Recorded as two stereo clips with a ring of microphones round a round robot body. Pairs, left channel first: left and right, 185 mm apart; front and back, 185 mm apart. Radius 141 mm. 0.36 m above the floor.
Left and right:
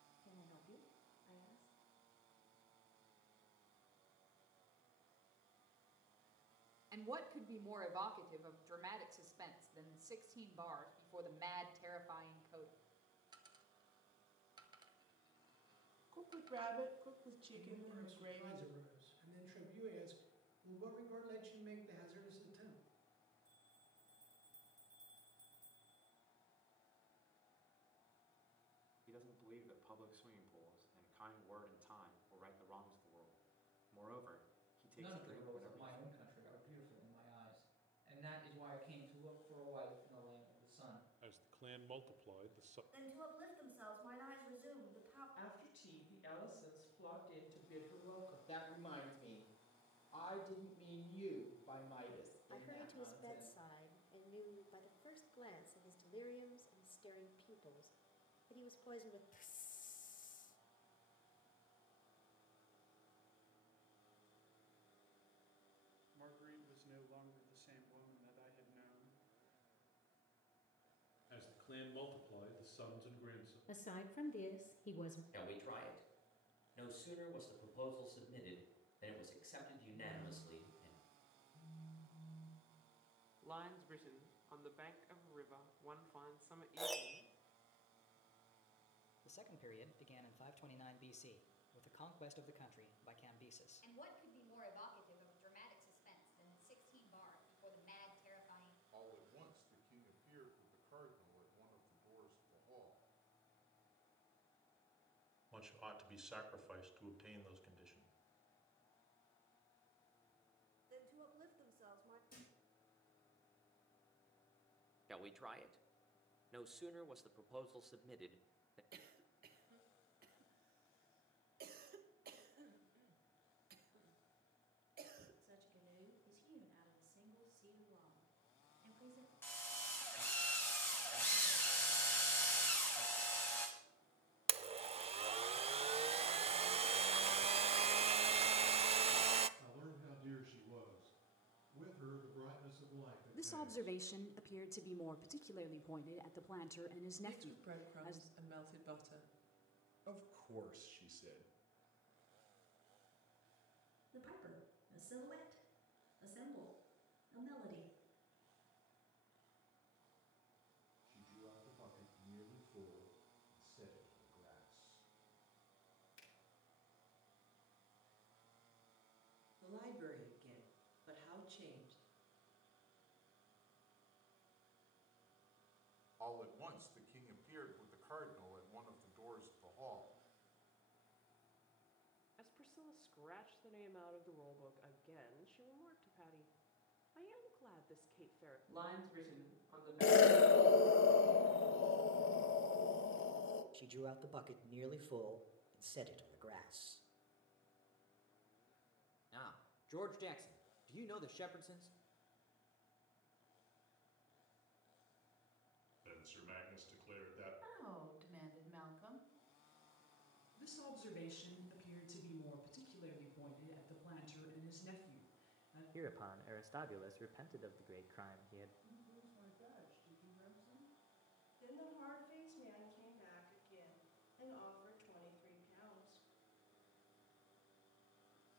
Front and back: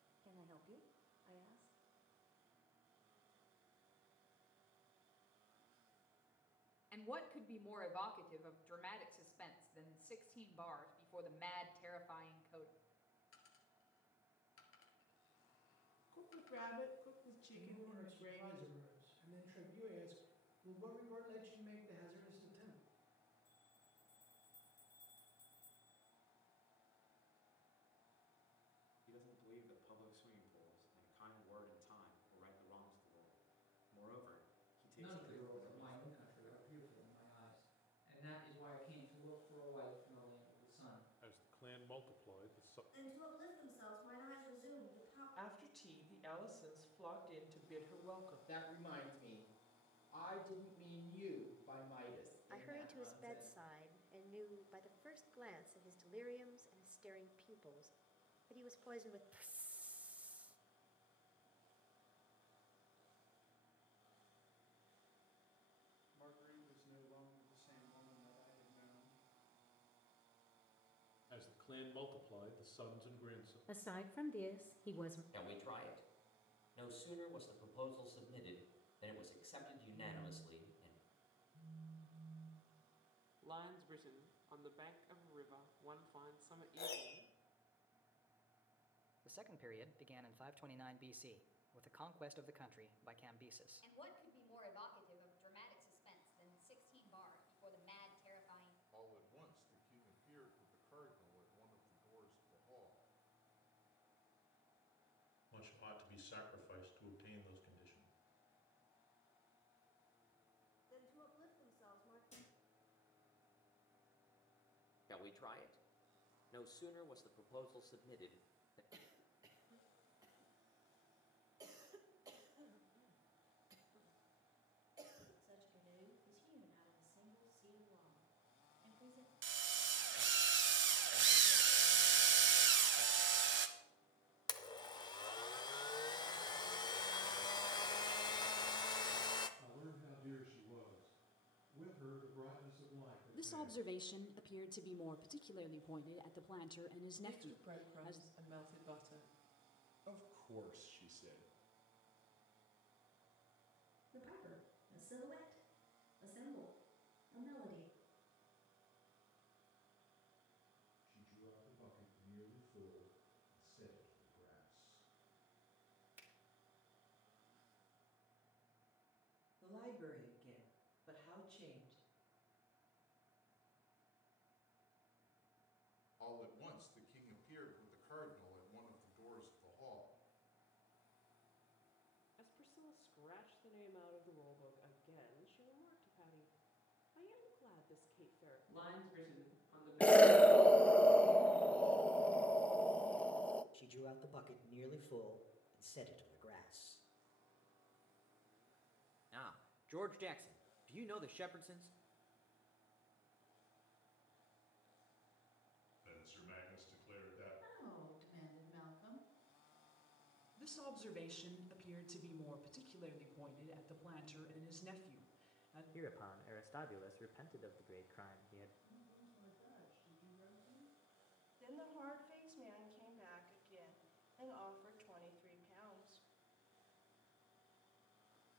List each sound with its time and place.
0.2 s a woman speaking: 125° left, 1.4 m
6.9 s a woman speaking: 65° right, 1.3 m
13.3 s a dropped coin: 20° right, 1.5 m
16.1 s a woman speaking: 30° right, 3 m
17.5 s a man speaking: 100° right, 5 m
23.4 s a bell: 20° left, 6 m
29.1 s a man speaking: 10° right, 3 m
35.0 s a man speaking: 50° right, 6 m
41.2 s a man speaking: 70° right, 1.0 m
42.9 s a woman speaking: 10° right, 8 m
45.4 s a woman speaking: 90° left, 3 m
48.5 s a woman speaking: 40° left, 2.5 m
52.5 s a woman speaking: 100° left, 1.3 m
59.3 s a hiss: 100° left, 0.7 m
66.1 s a man speaking: 65° right, 2.5 m
71.3 s a man speaking: 65° left, 4 m
73.7 s a woman speaking: 75° left, 1.0 m
75.3 s a man speaking: 55° left, 3.5 m
79.9 s a phone buzzing: 130° right, 4 m
83.4 s a woman speaking: 160° right, 1.2 m
86.8 s a piano: straight ahead, 1.3 m
89.2 s a man speaking: 105° left, 1.0 m
93.8 s a woman speaking: 55° left, 3.5 m
98.9 s a man speaking: 90° right, 1.7 m
105.5 s a man speaking: 5° right, 3.5 m
110.9 s a woman speaking: 65° right, 1.2 m
112.3 s a thud: 50° left, 6.5 m
115.1 s a man speaking: 5° right, 1.0 m
118.9 s a cough: 110° right, 1.6 m
125.4 s a woman speaking: 125° right, 3.5 m
129.4 s a drill: 170° left, 1.2 m
134.5 s a blender: 55° right, 0.6 m
139.6 s a man speaking: 95° right, 5 m
143.3 s a woman speaking: 35° left, 1.0 m
147.2 s a woman speaking: 115° right, 1.9 m
150.1 s a man speaking: 130° right, 1.6 m
154.1 s a woman speaking: 125° right, 5.5 m
161.1 s a man speaking: 30° right, 3 m
166.2 s a finger snap: 100° left, 4 m
169.6 s a woman speaking: 85° right, 4.5 m
176.2 s a man speaking: 15° right, 2.5 m
182.4 s a woman speaking: 10° left, 1.1 m
188.7 s a woman speaking: 20° right, 7.5 m
190.0 s an explosion: 85° left, 0.7 m
193.7 s a man speaking: 45° right, 1.3 m
199.3 s a man speaking: 110° left, 0.8 m
206.1 s a man speaking: 50° right, 5 m
207.6 s a woman speaking: 10° right, 4.5 m
210.6 s a woman speaking: 85° left, 4.5 m
215.9 s a man speaking: 50° right, 0.8 m
218.8 s a woman speaking: 60° right, 5.5 m
221.6 s a woman speaking: 95° left, 2.5 m